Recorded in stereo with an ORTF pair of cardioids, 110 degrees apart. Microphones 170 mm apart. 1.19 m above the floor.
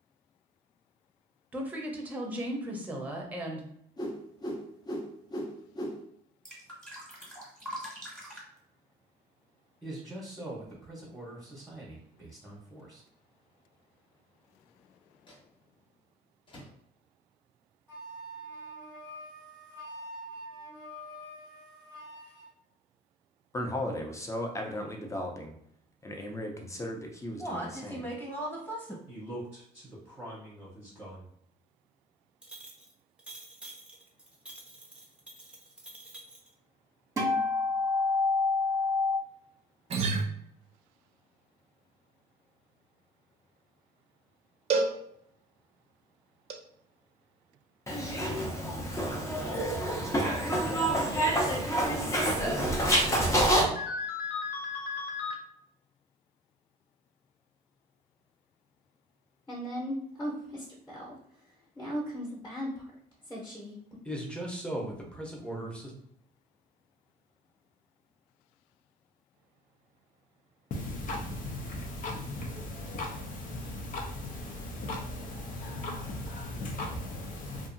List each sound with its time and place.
1.5 s a woman speaking: 10° right, 0.8 m
4.0 s a whoosh: 25° left, 0.6 m
6.5 s dripping: 5° left, 1.2 m
9.8 s a man speaking: straight ahead, 0.9 m
15.3 s a microwave: 30° left, 0.9 m
17.9 s a flute: 10° left, 1.0 m
23.5 s a man speaking: 20° left, 0.6 m
27.4 s a woman speaking: 10° left, 1.2 m
29.1 s a man speaking: 10° right, 0.9 m
32.4 s a clink: 5° right, 0.6 m
37.2 s a guitar: 20° right, 0.9 m
39.9 s a guitar: 40° right, 0.7 m
44.7 s a cowbell: 40° right, 0.6 m
47.9 s a zipper: 15° left, 0.6 m
53.8 s a ringtone: 65° left, 0.7 m
59.5 s a woman speaking: 10° left, 0.9 m
64.0 s a man speaking: 5° left, 0.8 m
70.7 s ticking: 55° left, 0.6 m